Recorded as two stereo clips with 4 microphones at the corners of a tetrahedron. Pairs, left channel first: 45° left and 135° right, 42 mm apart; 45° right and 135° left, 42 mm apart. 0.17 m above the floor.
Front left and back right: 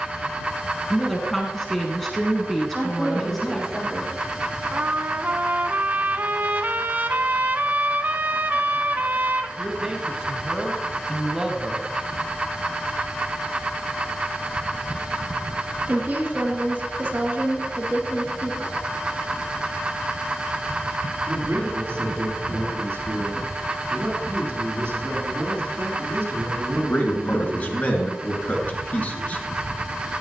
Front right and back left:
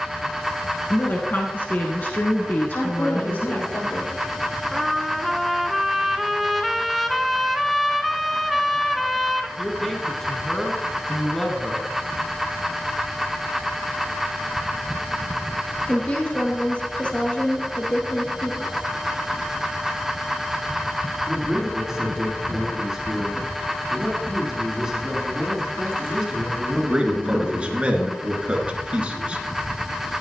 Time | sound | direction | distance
0.9 | a woman speaking | 40° right | 1.6 m
2.7 | a woman speaking | 65° right | 6 m
4.7 | a trumpet | 130° right | 0.7 m
9.6 | a man speaking | 110° right | 1.1 m
15.9 | a woman speaking | 95° right | 2.5 m
21.3 | a man speaking | 145° right | 4 m
26.8 | a man speaking | 85° left | 2 m